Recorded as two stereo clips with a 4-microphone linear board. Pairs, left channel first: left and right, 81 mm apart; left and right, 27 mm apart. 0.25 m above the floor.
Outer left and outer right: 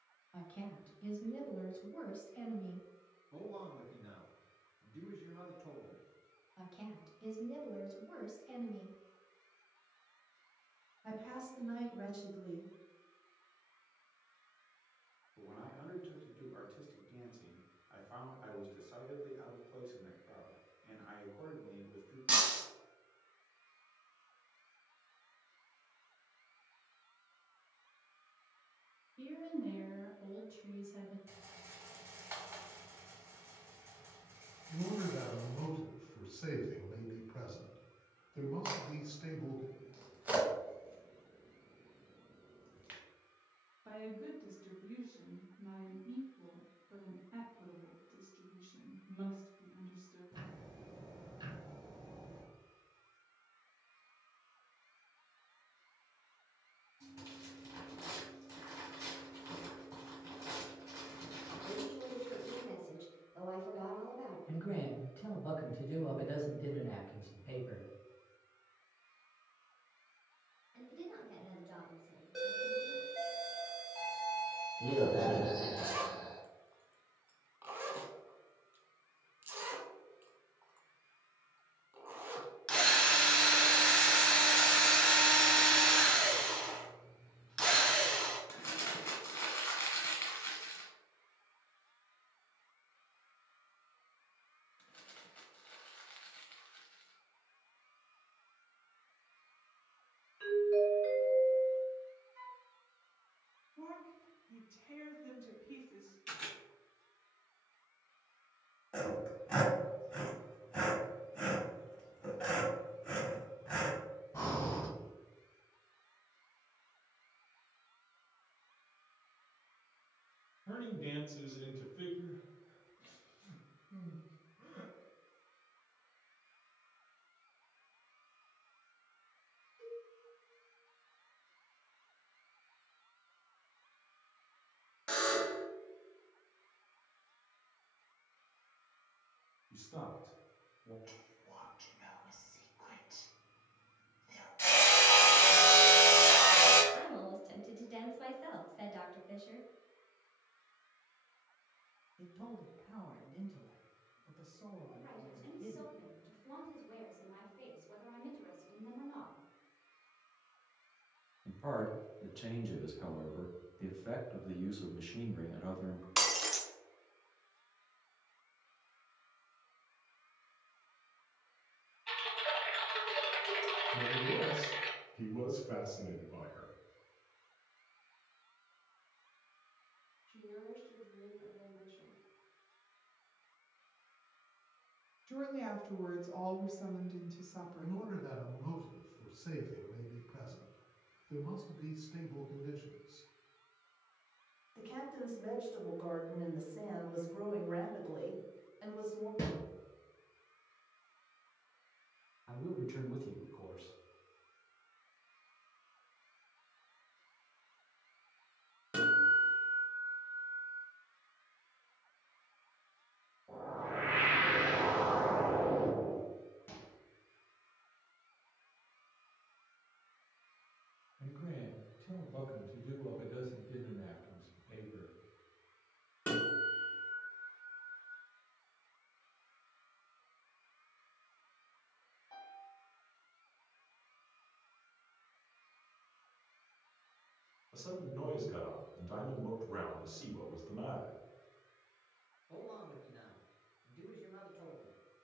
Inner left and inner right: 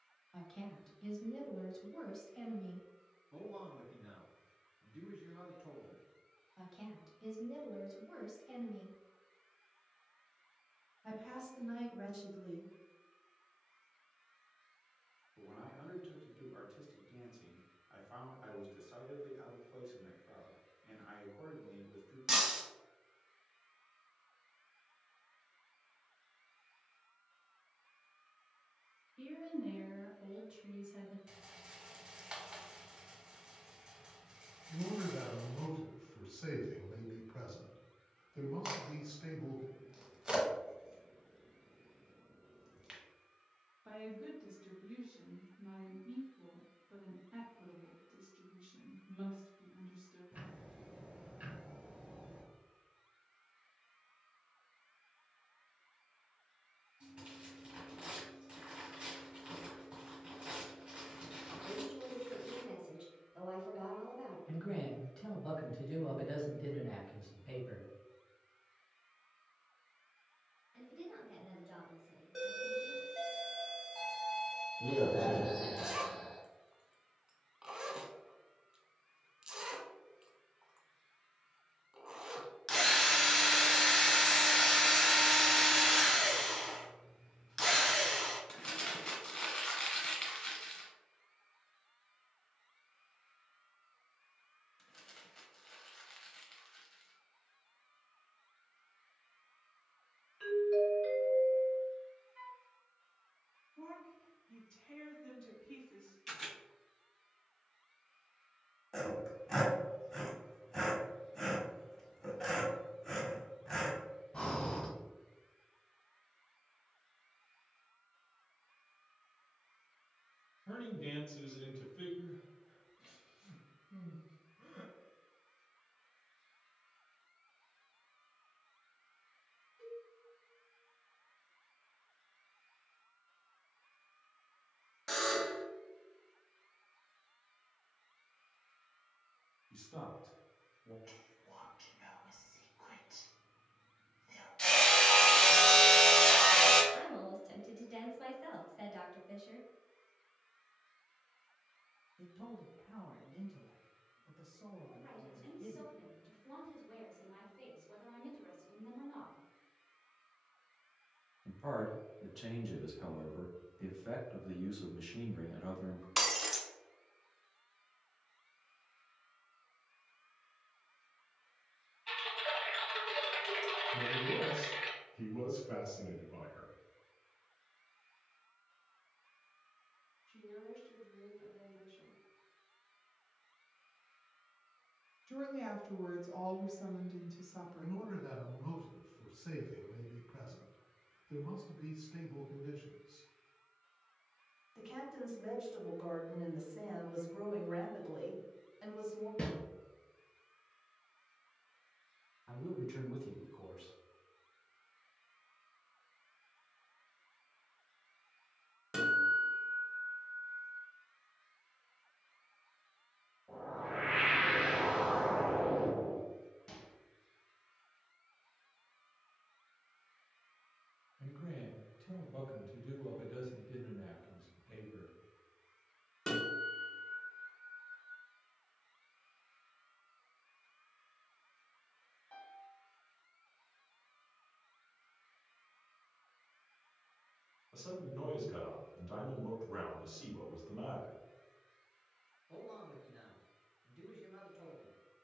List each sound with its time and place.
0.3 s a woman speaking: 20° left (ahead or behind), 0.9 m
3.3 s a man speaking: 40° right (ahead or behind), 1.6 m
6.6 s a woman speaking: 5° right (ahead or behind), 1.0 m
11.0 s a woman speaking: 10° right (ahead or behind), 1.6 m
15.4 s a man speaking: 15° right (ahead or behind), 1.2 m
22.3 s breaking glass: 20° right (ahead or behind), 1.1 m
29.2 s a woman speaking: 30° right (ahead or behind), 1.5 m
31.3 s a rattle: 30° right (ahead or behind), 0.5 m
34.7 s a man speaking: 10° left (ahead or behind), 1.5 m
38.6 s a crack: 20° right (ahead or behind), 0.9 m
43.9 s a woman speaking: 25° right (ahead or behind), 1.1 m
50.3 s ticking: 65° right (ahead or behind), 1.0 m
57.0 s tearing paper: 35° right (ahead or behind), 1.7 m
61.6 s a woman speaking: 30° right (ahead or behind), 1.1 m
64.5 s a man speaking: 30° left (ahead or behind), 1.3 m
70.7 s a woman speaking: 10° right (ahead or behind), 1.6 m
72.3 s a doorbell: centre (ahead or behind), 1.5 m
75.8 s a zipper: 25° right (ahead or behind), 0.5 m
82.7 s a drill: 10° left (ahead or behind), 0.8 m
88.5 s crumpling: 35° left (ahead or behind), 1.6 m
94.8 s crumpling: 20° left (ahead or behind), 0.8 m
100.4 s a doorbell: 25° left (ahead or behind), 1.7 m
102.3 s a flute: 35° right (ahead or behind), 1.1 m
103.8 s a woman speaking: 30° left (ahead or behind), 1.8 m
106.3 s a camera shutter: 10° left (ahead or behind), 1.6 m
108.9 s sawing: 15° left (ahead or behind), 1.1 m
114.3 s breathing: 35° left (ahead or behind), 1.4 m
120.7 s a man speaking: 30° left (ahead or behind), 1.0 m
122.2 s crying: 20° right (ahead or behind), 1.8 m
129.8 s a cowbell: 5° right (ahead or behind), 2.0 m
135.1 s a buzzer: 10° left (ahead or behind), 0.8 m
139.7 s a man speaking: 30° left (ahead or behind), 1.0 m
141.0 s whispering: centre (ahead or behind), 1.1 m
144.6 s hammering: 30° left (ahead or behind), 0.6 m
146.9 s a woman speaking: centre (ahead or behind), 1.2 m
152.2 s a man speaking: centre (ahead or behind), 1.0 m
154.8 s a woman speaking: 20° left (ahead or behind), 1.7 m
161.4 s a man speaking: centre (ahead or behind), 0.9 m
166.2 s breaking glass: centre (ahead or behind), 0.6 m
172.1 s typing on a keyboard: centre (ahead or behind), 0.7 m
173.9 s a man speaking: 10° right (ahead or behind), 1.6 m
180.3 s a woman speaking: 25° left (ahead or behind), 1.7 m
185.3 s a woman speaking: 5° left (ahead or behind), 0.9 m
187.8 s a man speaking: 5° left (ahead or behind), 1.6 m
194.8 s a woman speaking: 15° right (ahead or behind), 1.3 m
199.4 s a whoosh: 40° left (ahead or behind), 1.1 m
202.5 s a man speaking: 10° left (ahead or behind), 1.2 m
208.9 s a guitar: 15° right (ahead or behind), 1.0 m
213.5 s a whoosh: 15° right (ahead or behind), 1.6 m
216.7 s a microwave: 25° left (ahead or behind), 0.8 m
221.2 s a man speaking: 25° left (ahead or behind), 1.1 m
226.3 s a guitar: 20° left (ahead or behind), 0.9 m
232.3 s a piano: 60° left (ahead or behind), 0.8 m
237.7 s a man speaking: centre (ahead or behind), 1.8 m
242.5 s a man speaking: 20° right (ahead or behind), 1.2 m